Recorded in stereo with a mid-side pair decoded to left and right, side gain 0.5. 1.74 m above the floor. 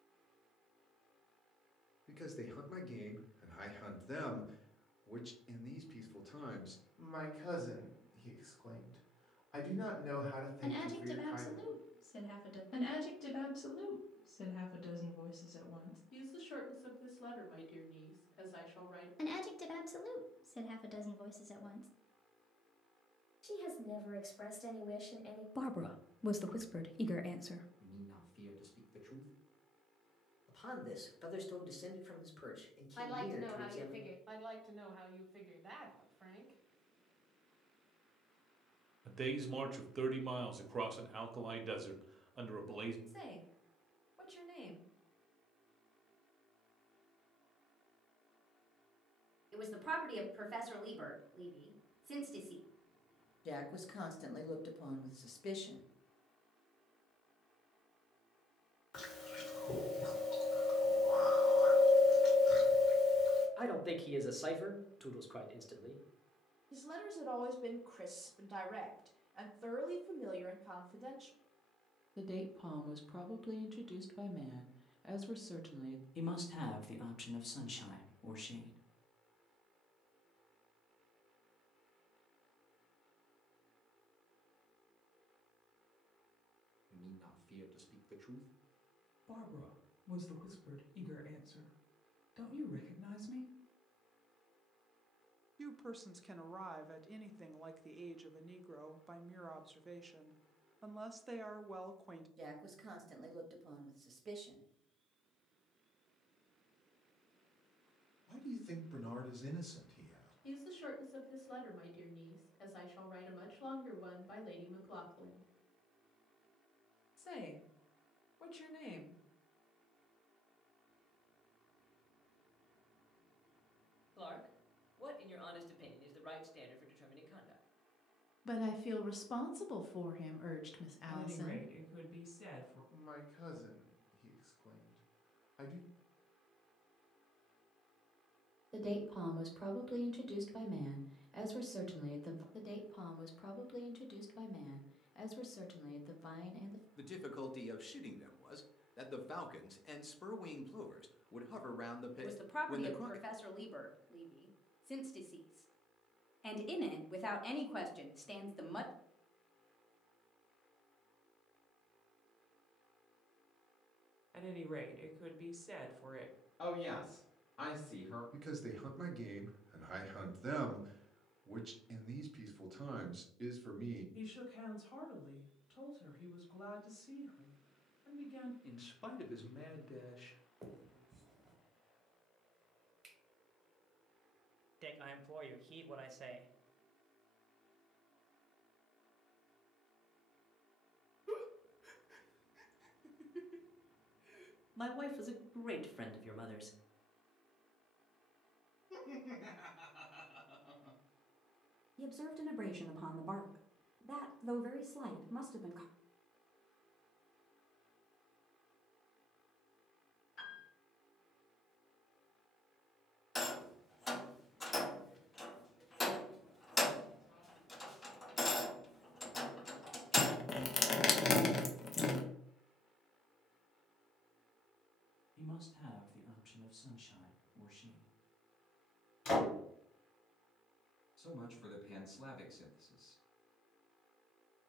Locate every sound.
2.1 s a man speaking: 15° left, 1.0 m
7.0 s a man speaking: 45° left, 1.2 m
10.6 s a woman speaking: 60° left, 1.2 m
12.7 s a woman speaking: 60° left, 0.7 m
16.1 s a woman speaking: 65° left, 1.4 m
19.2 s a woman speaking: 30° left, 0.5 m
23.4 s a woman speaking: 40° left, 1.5 m
25.6 s a woman speaking: 25° left, 0.5 m
27.8 s a man speaking: 40° left, 1.3 m
30.5 s a man speaking: 40° left, 1.2 m
33.0 s a woman speaking: 55° left, 1.8 m
34.3 s a woman speaking: 20° right, 1.1 m
39.0 s a man speaking: 35° right, 0.7 m
43.1 s a woman speaking: 10° left, 1.1 m
49.5 s a woman speaking: 35° right, 1.0 m
53.5 s a woman speaking: 60° left, 0.8 m
58.9 s chewing: 60° left, 1.6 m
63.6 s a man speaking: 5° left, 0.9 m
66.7 s a woman speaking: 15° right, 0.6 m
72.2 s a woman speaking: 5° left, 0.5 m
76.2 s a man speaking: 45° left, 0.9 m
86.9 s a man speaking: 10° right, 1.0 m
89.3 s a woman speaking: 60° left, 1.7 m
95.6 s a woman speaking: 20° right, 0.5 m
102.4 s a woman speaking: 40° right, 0.7 m
108.3 s a man speaking: 45° left, 1.5 m
110.4 s a woman speaking: 50° left, 1.6 m
117.2 s a woman speaking: 50° left, 0.9 m
124.2 s a man speaking: 20° left, 1.1 m
128.4 s a woman speaking: 45° left, 0.5 m
131.1 s a woman speaking: 50° left, 1.8 m
132.9 s a man speaking: 40° left, 0.6 m
138.7 s a woman speaking: 15° right, 1.0 m
142.5 s a woman speaking: 55° left, 0.8 m
147.0 s a man speaking: 35° left, 0.6 m
152.2 s a woman speaking: 20° left, 0.8 m
164.3 s a woman speaking: 10° right, 1.0 m
166.6 s a woman speaking: 50° left, 1.0 m
168.3 s a man speaking: 35° right, 0.9 m
174.1 s a woman speaking: 55° left, 1.8 m
178.6 s a man speaking: 30° left, 0.9 m
180.6 s a finger snap: 25° right, 1.0 m
184.8 s a man speaking: 45° right, 0.6 m
191.3 s a giggle: straight ahead, 0.8 m
194.8 s a man speaking: 15° left, 0.9 m
198.9 s laughter: 15° left, 0.9 m
202.0 s a woman speaking: 25° right, 0.6 m
210.4 s a piano: 70° left, 1.4 m
213.3 s a rattle: 25° left, 0.7 m
220.2 s dripping: 40° left, 0.5 m
225.4 s a man speaking: 40° left, 1.4 m
229.2 s a door slam: 65° left, 1.7 m
231.2 s a man speaking: 50° left, 1.9 m